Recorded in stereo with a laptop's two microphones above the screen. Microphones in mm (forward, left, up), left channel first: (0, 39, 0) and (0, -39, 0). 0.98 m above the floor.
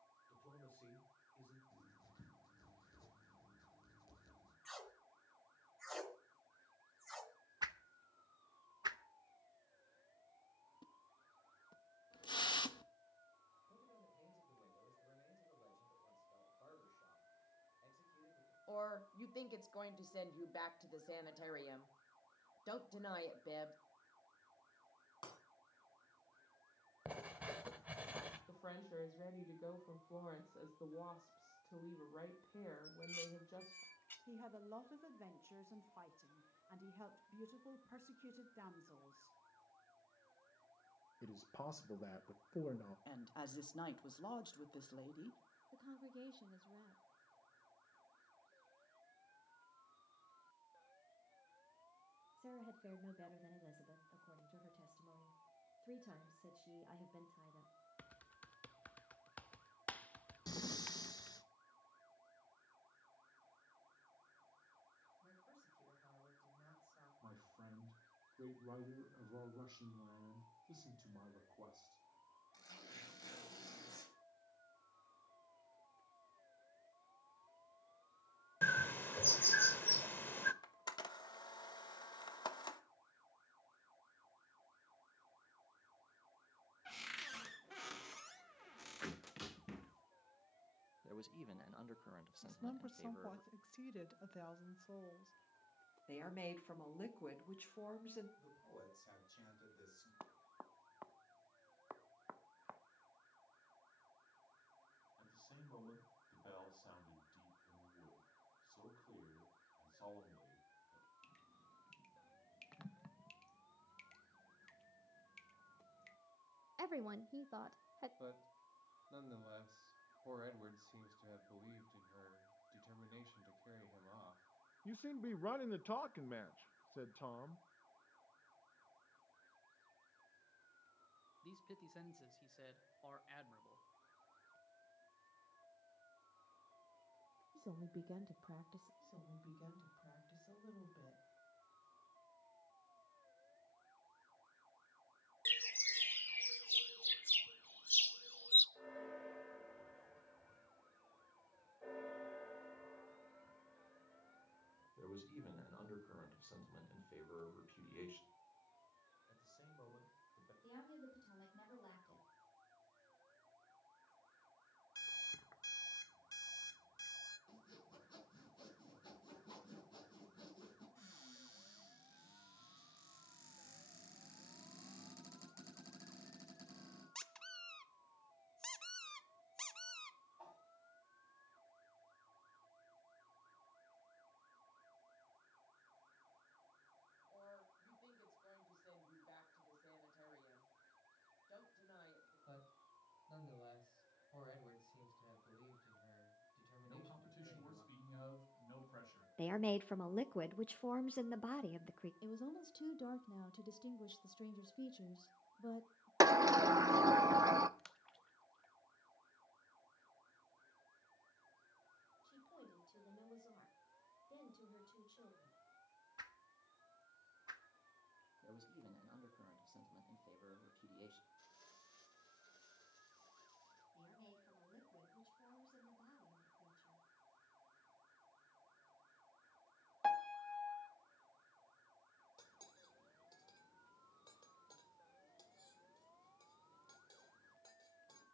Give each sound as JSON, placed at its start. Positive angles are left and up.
{"t": 0.3, "sound": "a man speaking", "side_deg": 25, "distance_m": 4.0}
{"t": 1.7, "sound": "writing", "side_deg": 55, "distance_m": 5.5}
{"t": 4.7, "sound": "tape being pulled", "side_deg": 0, "distance_m": 4.5}
{"t": 7.6, "sound": "a whoosh", "side_deg": -60, "distance_m": 0.8}
{"t": 10.8, "sound": "a splash", "side_deg": 80, "distance_m": 0.8}
{"t": 13.7, "sound": "a man speaking", "side_deg": 50, "distance_m": 5.0}
{"t": 18.7, "sound": "a woman speaking", "side_deg": 65, "distance_m": 1.4}
{"t": 25.2, "sound": "breaking glass", "side_deg": 85, "distance_m": 6.0}
{"t": 27.1, "sound": "writing", "side_deg": -20, "distance_m": 1.5}
{"t": 28.5, "sound": "a woman speaking", "side_deg": 55, "distance_m": 1.6}
{"t": 32.8, "sound": "dishes clattering", "side_deg": 25, "distance_m": 1.1}
{"t": 34.3, "sound": "a woman speaking", "side_deg": -35, "distance_m": 1.1}
{"t": 41.2, "sound": "a man speaking", "side_deg": 45, "distance_m": 0.8}
{"t": 43.0, "sound": "a woman speaking", "side_deg": 75, "distance_m": 1.1}
{"t": 45.7, "sound": "a woman speaking", "side_deg": -70, "distance_m": 1.3}
{"t": 52.4, "sound": "a woman speaking", "side_deg": -15, "distance_m": 1.2}
{"t": 58.0, "sound": "typing on a keyboard", "side_deg": 20, "distance_m": 0.6}
{"t": 60.5, "sound": "breathing", "side_deg": 55, "distance_m": 0.9}
{"t": 65.2, "sound": "a man speaking", "side_deg": 30, "distance_m": 5.0}
{"t": 67.2, "sound": "a man speaking", "side_deg": -75, "distance_m": 2.5}
{"t": 72.5, "sound": "tearing paper", "side_deg": 55, "distance_m": 4.5}
{"t": 78.6, "sound": "a bird", "side_deg": 25, "distance_m": 0.8}
{"t": 80.6, "sound": "a camera shutter", "side_deg": 70, "distance_m": 1.1}
{"t": 86.8, "sound": "a cupboard door", "side_deg": 0, "distance_m": 0.8}
{"t": 91.0, "sound": "a man speaking", "side_deg": -5, "distance_m": 1.0}
{"t": 92.4, "sound": "a woman speaking", "side_deg": 5, "distance_m": 1.3}
{"t": 96.1, "sound": "a woman speaking", "side_deg": 25, "distance_m": 1.5}
{"t": 98.4, "sound": "a man speaking", "side_deg": 55, "distance_m": 6.5}
{"t": 100.2, "sound": "knocking", "side_deg": -25, "distance_m": 0.5}
{"t": 105.2, "sound": "a man speaking", "side_deg": 85, "distance_m": 6.0}
{"t": 111.2, "sound": "dripping", "side_deg": 10, "distance_m": 1.4}
{"t": 116.8, "sound": "a woman speaking", "side_deg": -50, "distance_m": 0.6}
{"t": 118.2, "sound": "a man speaking", "side_deg": -60, "distance_m": 2.0}
{"t": 124.8, "sound": "a man speaking", "side_deg": 25, "distance_m": 0.5}
{"t": 131.4, "sound": "a man speaking", "side_deg": 5, "distance_m": 1.0}
{"t": 137.6, "sound": "a woman speaking", "side_deg": -65, "distance_m": 0.7}
{"t": 139.0, "sound": "a woman speaking", "side_deg": 75, "distance_m": 5.0}
{"t": 145.4, "sound": "a bird", "side_deg": 25, "distance_m": 0.5}
{"t": 148.8, "sound": "a bell", "side_deg": 5, "distance_m": 4.5}
{"t": 155.0, "sound": "a man speaking", "side_deg": 25, "distance_m": 3.5}
{"t": 159.3, "sound": "a man speaking", "side_deg": 60, "distance_m": 3.5}
{"t": 160.6, "sound": "a woman speaking", "side_deg": 80, "distance_m": 5.5}
{"t": 164.9, "sound": "an alarm clock", "side_deg": 60, "distance_m": 0.9}
{"t": 167.5, "sound": "sawing", "side_deg": 75, "distance_m": 7.5}
{"t": 170.9, "sound": "a cupboard door", "side_deg": 40, "distance_m": 9.0}
{"t": 177.2, "sound": "a squeak", "side_deg": 10, "distance_m": 0.8}
{"t": 180.4, "sound": "a whoosh", "side_deg": -15, "distance_m": 4.0}
{"t": 187.3, "sound": "a woman speaking", "side_deg": 70, "distance_m": 5.0}
{"t": 192.5, "sound": "a man speaking", "side_deg": 85, "distance_m": 6.5}
{"t": 196.8, "sound": "a man speaking", "side_deg": 55, "distance_m": 6.5}
{"t": 199.4, "sound": "a woman speaking", "side_deg": 20, "distance_m": 0.6}
{"t": 202.2, "sound": "a woman speaking", "side_deg": 70, "distance_m": 1.2}
{"t": 206.2, "sound": "a sliding door", "side_deg": -50, "distance_m": 0.5}
{"t": 207.8, "sound": "a splash", "side_deg": 5, "distance_m": 0.5}
{"t": 212.2, "sound": "a woman speaking", "side_deg": 70, "distance_m": 4.0}
{"t": 216.2, "sound": "a whoosh", "side_deg": -65, "distance_m": 1.4}
{"t": 218.4, "sound": "a man speaking", "side_deg": -70, "distance_m": 1.9}
{"t": 221.4, "sound": "frying", "side_deg": 65, "distance_m": 8.5}
{"t": 223.9, "sound": "a woman speaking", "side_deg": 85, "distance_m": 6.0}
{"t": 230.0, "sound": "a piano", "side_deg": 5, "distance_m": 1.1}
{"t": 232.4, "sound": "cutlery clinking", "side_deg": 60, "distance_m": 1.9}